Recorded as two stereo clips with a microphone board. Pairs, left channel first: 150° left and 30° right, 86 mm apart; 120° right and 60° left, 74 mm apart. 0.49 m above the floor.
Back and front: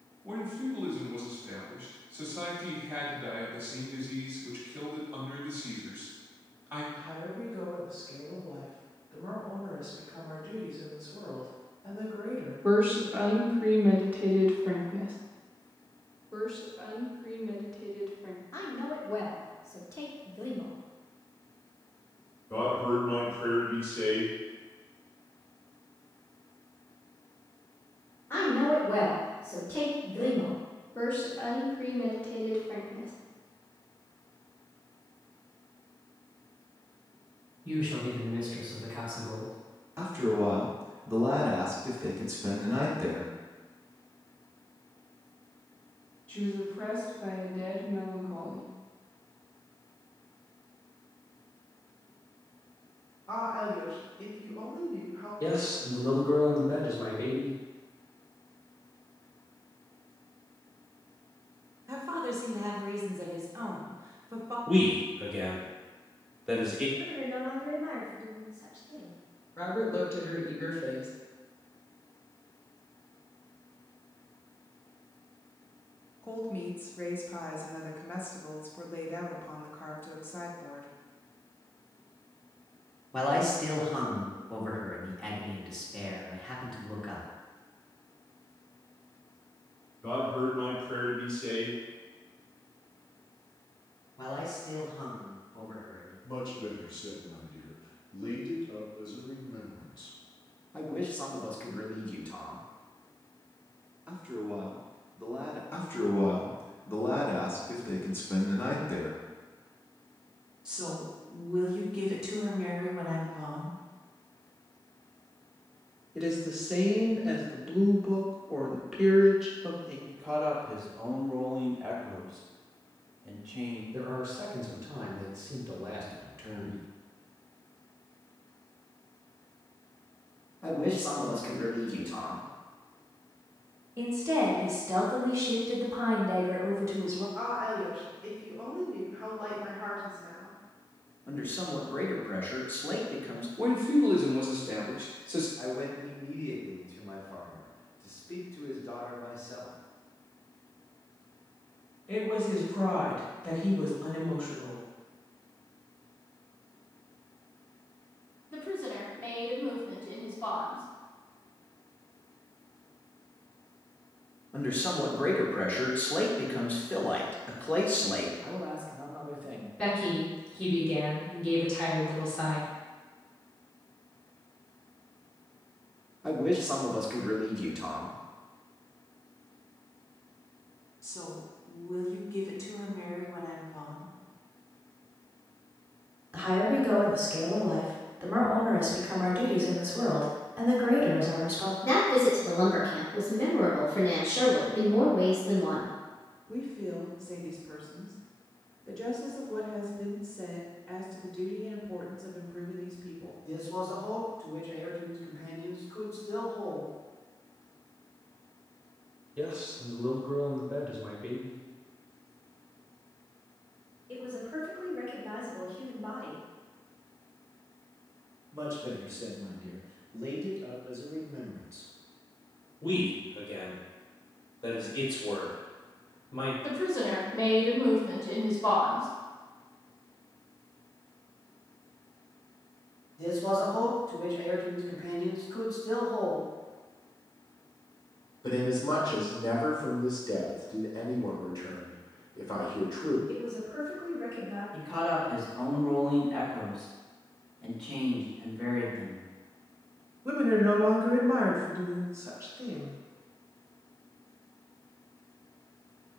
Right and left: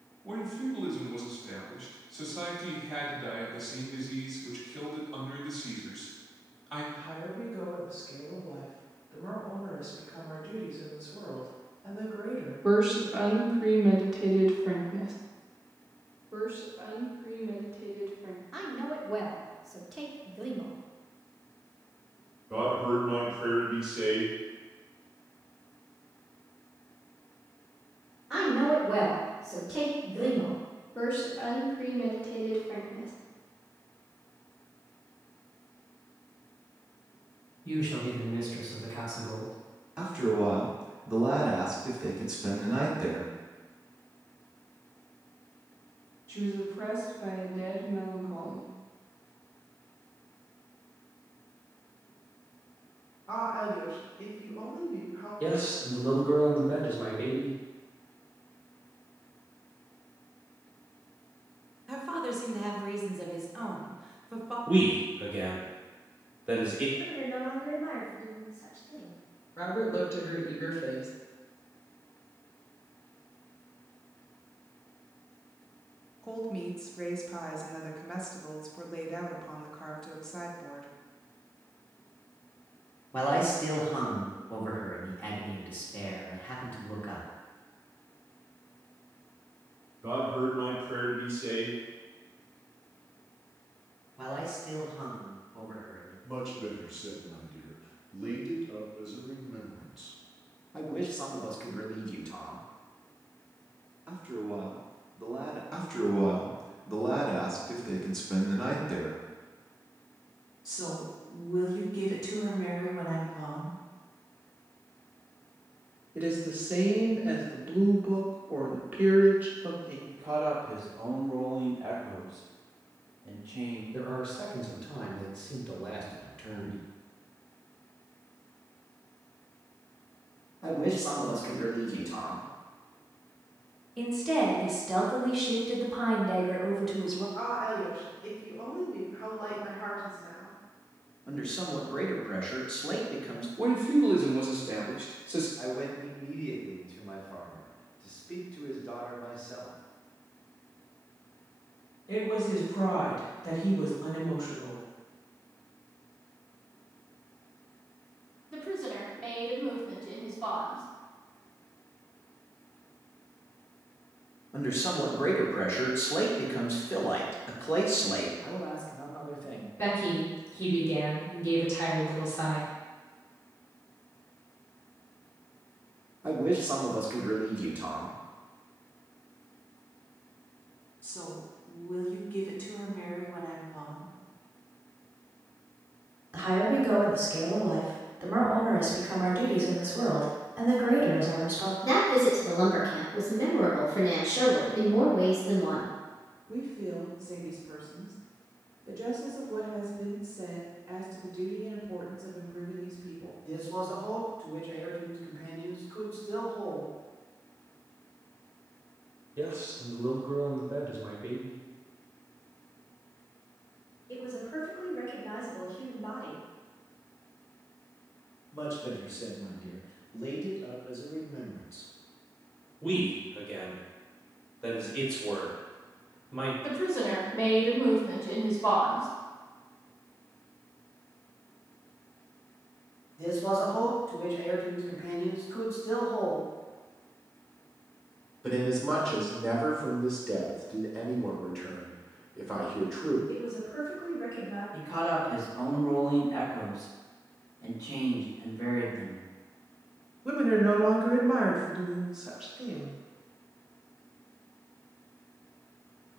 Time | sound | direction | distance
0.2 | a man speaking | 35° right | 1.3 m
6.9 | a woman speaking | 165° right | 1.7 m
12.6 | a woman speaking | 15° right | 0.8 m
16.3 | a woman speaking | 65° left | 0.9 m
18.5 | a woman speaking | 155° left | 0.9 m
22.5 | a man speaking | 135° left | 1.2 m
28.3 | a woman speaking | 145° left | 1.3 m
30.9 | a woman speaking | 155° right | 1.3 m
37.6 | a man speaking | 105° right | 2.0 m
40.0 | a man speaking | 10° right | 1.1 m
46.3 | a woman speaking | 145° right | 1.6 m
53.3 | a woman speaking | 155° right | 1.6 m
55.4 | a man speaking | straight behind | 1.8 m
61.9 | a woman speaking | 25° right | 0.8 m
64.7 | a man speaking | 40° left | 1.0 m
67.0 | a woman speaking | 160° right | 1.9 m
69.6 | a woman speaking | 160° right | 1.2 m
76.2 | a woman speaking | 170° left | 0.7 m
83.1 | a man speaking | 130° right | 1.0 m
90.0 | a man speaking | 75° left | 1.5 m
94.2 | a man speaking | 150° left | 1.9 m
96.2 | a man speaking | 150° left | 1.5 m
100.7 | a man speaking | 165° right | 0.7 m
104.1 | a man speaking | 20° left | 0.7 m
105.7 | a man speaking | 170° left | 0.7 m
110.7 | a woman speaking | 110° right | 1.6 m
116.2 | a woman speaking | 45° left | 0.9 m
120.1 | a man speaking | 35° left | 0.9 m
123.9 | a man speaking | 55° right | 0.9 m
130.6 | a man speaking | 145° right | 1.8 m
134.0 | a woman speaking | 30° right | 1.0 m
137.3 | a woman speaking | 110° right | 1.2 m
141.3 | a man speaking | straight behind | 0.8 m
143.6 | a man speaking | 15° left | 0.8 m
145.6 | a man speaking | straight behind | 1.0 m
152.1 | a woman speaking | 135° right | 1.7 m
158.5 | a woman speaking | 175° left | 1.2 m
164.5 | a man speaking | 150° right | 0.8 m
168.4 | a man speaking | 75° right | 0.7 m
169.8 | a woman speaking | 140° right | 1.5 m
176.2 | a man speaking | 40° left | 0.8 m
181.0 | a woman speaking | 175° right | 1.0 m
186.3 | a woman speaking | 20° left | 1.2 m
191.8 | a woman speaking | 150° right | 1.6 m
196.5 | a woman speaking | 55° left | 0.8 m
203.4 | a man speaking | 170° right | 1.7 m
209.4 | a man speaking | 35° left | 1.0 m
214.1 | a woman speaking | 90° right | 1.8 m
218.5 | a man speaking | 80° right | 1.2 m
222.8 | a man speaking | 165° left | 1.4 m
226.6 | a woman speaking | 165° right | 1.6 m
233.2 | a man speaking | 165° right | 2.0 m
238.4 | a man speaking | 155° left | 1.4 m
243.3 | a woman speaking | 75° right | 1.7 m
244.7 | a man speaking | 130° right | 1.5 m
250.2 | a woman speaking | 15° right | 0.9 m